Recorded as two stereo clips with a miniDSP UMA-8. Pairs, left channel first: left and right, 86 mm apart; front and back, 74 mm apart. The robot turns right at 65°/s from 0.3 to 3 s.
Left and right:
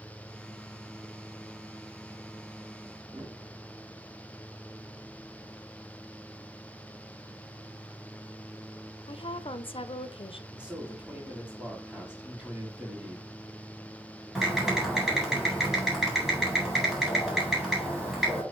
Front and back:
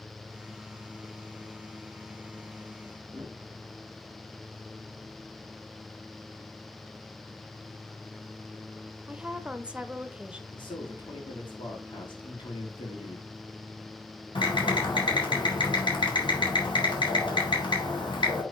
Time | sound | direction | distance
3.1 | a whoosh | 105° right | 4.5 m
9.1 | a woman speaking | 105° left | 0.6 m
10.5 | a man speaking | 10° right | 2.5 m
14.3 | typing on a keyboard | 5° right | 3.5 m